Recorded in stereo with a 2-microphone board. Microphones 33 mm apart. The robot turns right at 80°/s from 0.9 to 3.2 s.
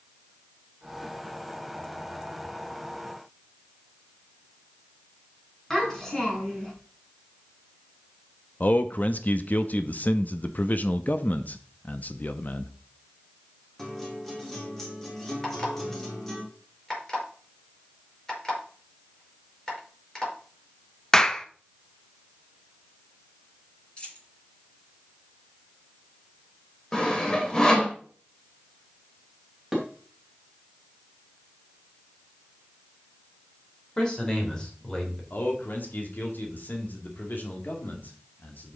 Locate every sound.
5.7 s a child speaking: 10° left (ahead or behind), 4 m
8.6 s a man speaking: 50° left (ahead or behind), 0.7 m
13.8 s a guitar: 10° left (ahead or behind), 2.5 m
15.4 s an alarm clock: 15° left (ahead or behind), 5 m
21.1 s a clap: 20° left (ahead or behind), 0.6 m
24.0 s a dropped coin: 30° left (ahead or behind), 5 m
26.9 s sawing: 20° left (ahead or behind), 1.9 m
29.7 s dishes clattering: 10° right (ahead or behind), 3.5 m
34.0 s a man speaking: 20° left (ahead or behind), 3.5 m
35.3 s a man speaking: 60° left (ahead or behind), 2 m